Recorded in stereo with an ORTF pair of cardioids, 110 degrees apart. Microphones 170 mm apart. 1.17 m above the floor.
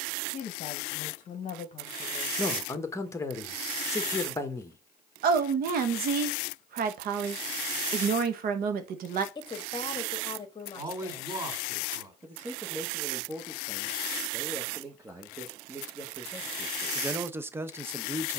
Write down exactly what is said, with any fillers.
He decided to move to another part of the room. No, on the contrary. Sit here by me. Oh, Mamsie, cried Polly, ignoring for a moment the delight. It's as bad as the attic room upstairs. Always was, for the sake of making an important thing, they were often inclined to misrepresent this. The general's disgust and subdued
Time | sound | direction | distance
0.3 | a woman speaking | 45° left | 1.2 m
2.4 | a man speaking | 15° left | 1.4 m
5.2 | a woman speaking | 60° right | 1.1 m
9.3 | a woman speaking | 25° left | 1.7 m
10.8 | a man speaking | 25° right | 3.5 m
12.2 | a man speaking | 15° right | 1.4 m
16.9 | a man speaking | 15° right | 0.8 m